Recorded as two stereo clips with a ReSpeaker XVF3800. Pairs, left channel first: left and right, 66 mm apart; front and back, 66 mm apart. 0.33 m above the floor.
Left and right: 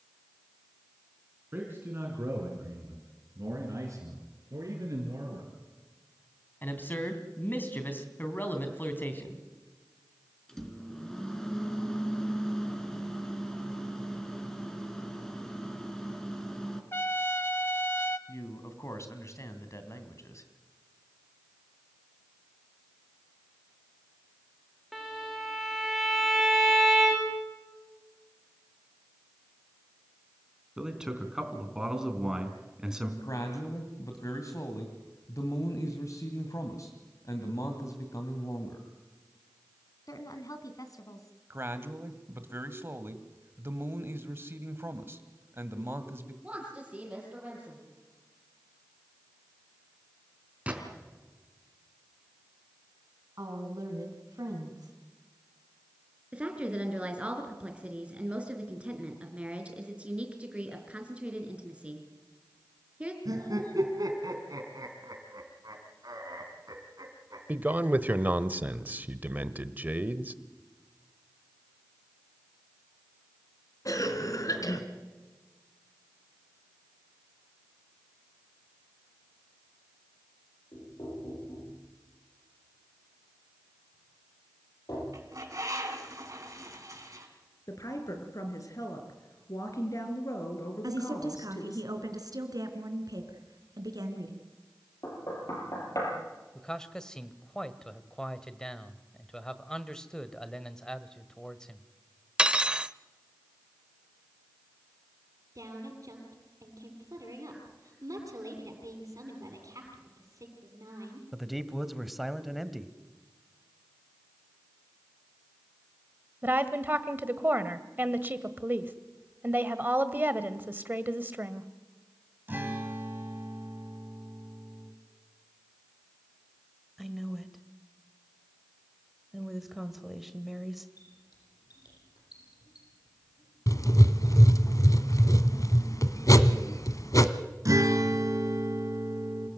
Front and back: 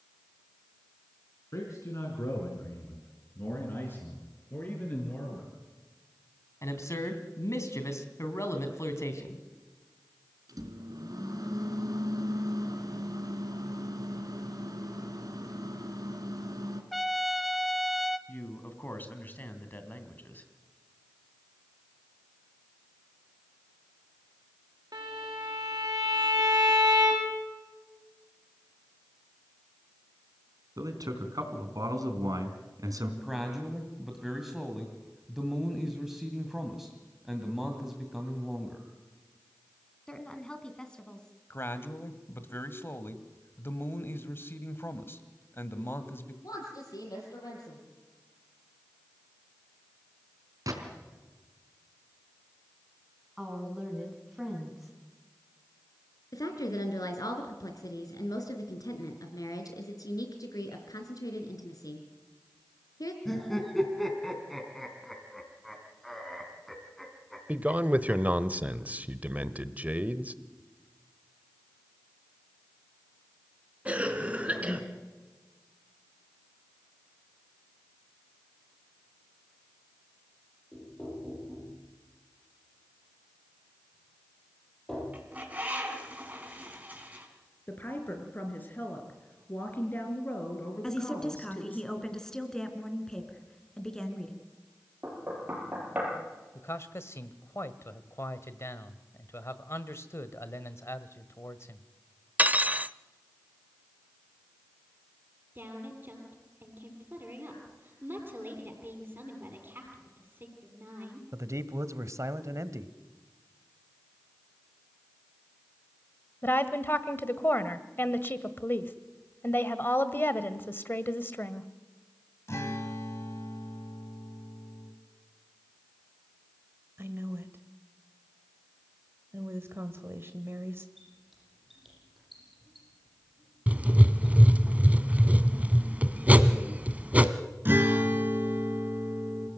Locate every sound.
1.5 s a man speaking: 35° right, 3.5 m; by 5.5 s 65° right, 6 m
6.6 s a man speaking: 35° left, 3 m
10.5 s a microwave: 170° left, 3 m
16.9 s a trumpet: 90° left, 1.0 m
18.3 s a man speaking: 55° left, 2.5 m
24.9 s a violin: straight behind, 4.5 m
30.8 s a man speaking: 170° right, 3.5 m
33.2 s a man speaking: 95° left, 2.5 m
40.1 s a woman speaking: 75° left, 2.5 m
41.5 s a man speaking: 45° right, 1.9 m
46.4 s a woman speaking: 20° right, 9.5 m
50.7 s a gunshot: 160° right, 4 m
53.4 s a woman speaking: 95° right, 3.5 m
56.3 s a woman speaking: 20° right, 4 m
63.2 s laughter: 90° right, 4 m
67.5 s a man speaking: 135° right, 1.1 m
73.8 s a cough: 110° left, 3 m
80.7 s knocking: 80° left, 9 m
85.1 s a bird: 120° right, 3.5 m
87.7 s a woman speaking: 60° left, 4 m
90.8 s a woman speaking: 80° right, 3.5 m
95.0 s knocking: 115° left, 6.5 m
96.5 s a man speaking: 15° left, 1.4 m
102.4 s cutlery clinking: 155° right, 0.6 m
105.5 s a woman speaking: 125° right, 7.5 m
111.3 s a man speaking: straight behind, 1.3 m
116.4 s a woman speaking: 40° right, 1.4 m
122.5 s a guitar: 35° right, 2.5 m
127.0 s a woman speaking: straight behind, 1.5 m
131.0 s a squeak: 90° left, 9 m
133.7 s writing: 115° left, 1.1 m
137.7 s a guitar: 125° right, 2 m